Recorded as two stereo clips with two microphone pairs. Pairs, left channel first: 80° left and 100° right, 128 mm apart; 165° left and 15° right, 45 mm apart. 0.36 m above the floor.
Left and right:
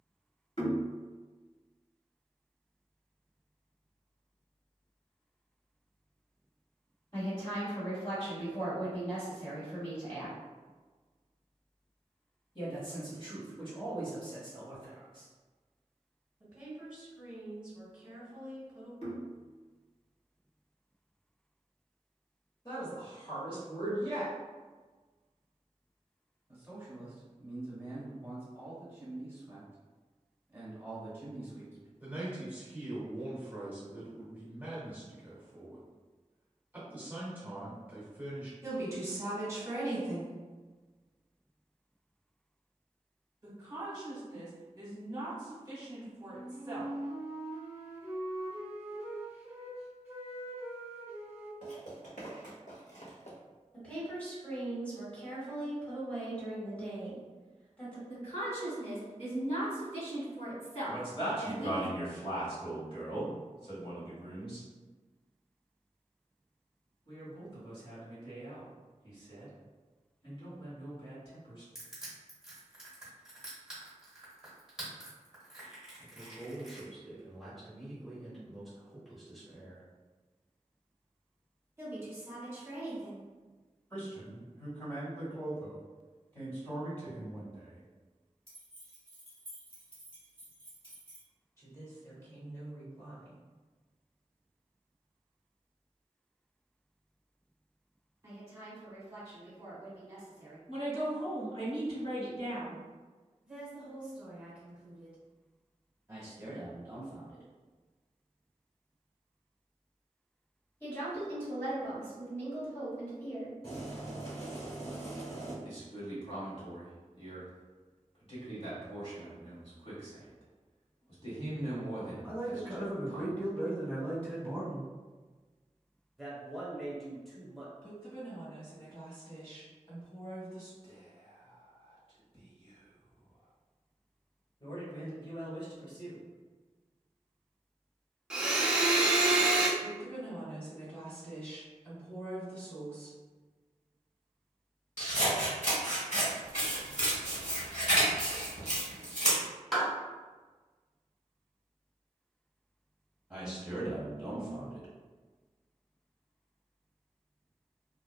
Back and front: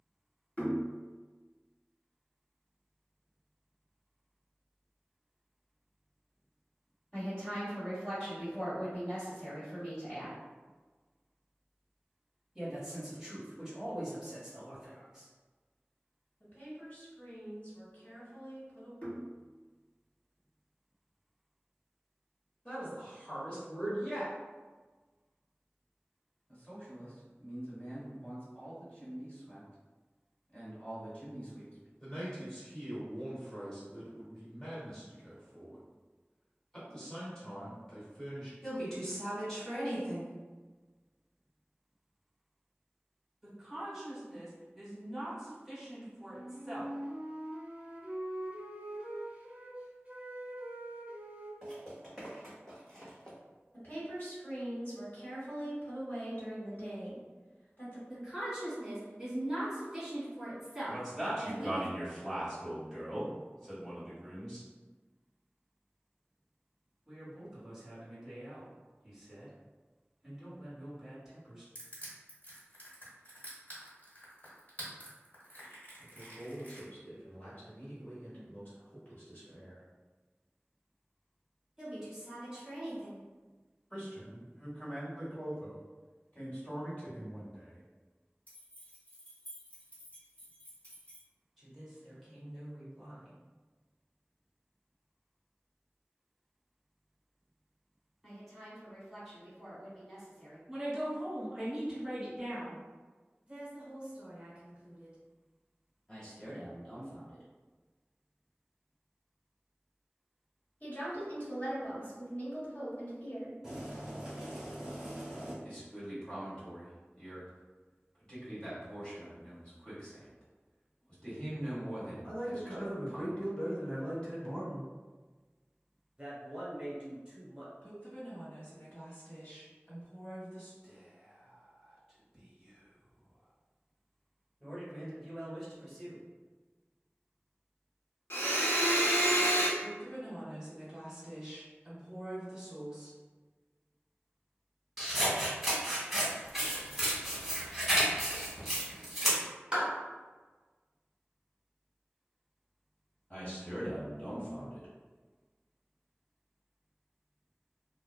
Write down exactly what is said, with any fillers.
I had time for reflection before it would be necessary for me to act. He had that sense of truth, which always upsets the orthodox. The paper screens were carefully put away. That is the hardest word yet. A socialist means a man who wants all the chimneys swept and all the chimney sweeps. The natives here warned Fraser that it would be madness to go forward. At the same time, they furnished... He'll be too savage for anything. The consciousness is not sufficient for itself. The paper screens were carefully put away during the day. That the, the consciousness is not sufficient for itself. What's that you've got in your flask, old girl? Said one of the grooms. We are both of us having a day out, he said, and don't let no bad tempers. The control was so stiff and lapsed immediately into the most hopeless despair. He'll be too savage for anything. Christian, who commanded the Clotho, came storming to him one day. To this there came no reply. I had time for reflection before it would be necessary. When I go home, I need to write it down. There's the whole story, I concluded. I stared at him, dumbfounded. He dropped it into a letterbox with mingled hope and fear. This Willie promontory, the earth, particularly that portion of it known as quicksand, was to him no more than... I liked Cunovan a great deal better than I liked Ted Martin. That one may do too much. Put the bananas in a glass dish and pour over the... Dare to be you. Nor did Grant and Buell wish to pursue. Put the bananas in a glass dish and pour over the sauce. I stared at him, dumbfounded.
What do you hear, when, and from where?
0.6 s knocking: 105° left, 1.5 m
7.1 s a woman speaking: 100° left, 1.7 m
12.6 s a man speaking: 60° left, 1.9 m
16.4 s a woman speaking: 175° right, 1.7 m
19.0 s knocking: 105° left, 1.3 m
22.6 s a woman speaking: 110° left, 1.0 m
26.5 s a man speaking: 160° right, 1.2 m
32.0 s a man speaking: 150° right, 0.9 m
38.6 s a woman speaking: 130° right, 1.0 m
43.4 s a woman speaking: 95° right, 0.9 m
46.2 s a flute: 40° right, 0.7 m
51.6 s footsteps: 85° left, 1.6 m; by 53.4 s 100° left, 0.8 m
53.7 s a woman speaking: 155° left, 1.5 m
58.1 s a woman speaking: 70° left, 1.7 m
60.9 s a man speaking: 80° left, 2.0 m
67.0 s a man speaking: 70° left, 1.9 m
71.8 s crushing: straight behind, 1.3 m
76.0 s a man speaking: 170° left, 1.2 m
81.8 s a woman speaking: 75° right, 1.3 m
83.9 s a man speaking: 125° left, 1.9 m
88.5 s keys jangling: 110° left, 2.0 m
91.6 s a woman speaking: 70° left, 1.1 m
98.2 s a woman speaking: 110° right, 1.1 m
100.7 s a woman speaking: 60° left, 1.7 m
103.5 s a woman speaking: 25° right, 0.9 m
106.1 s a man speaking: 140° right, 0.9 m
110.8 s a woman speaking: 145° left, 1.6 m
113.6 s boiling: 70° left, 1.8 m
115.6 s a man speaking: 100° left, 1.4 m
122.2 s a man speaking: 135° left, 0.9 m
126.2 s a man speaking: straight ahead, 0.8 m
127.8 s a woman speaking: 125° left, 1.7 m
130.8 s whispering: 75° left, 1.5 m
134.6 s a man speaking: 80° left, 1.1 m
138.3 s a blender: 175° left, 0.6 m
139.8 s a woman speaking: 35° left, 1.2 m
145.0 s scissors: 70° left, 0.9 m
149.7 s a clap: straight ahead, 1.1 m
153.3 s a man speaking: straight behind, 1.4 m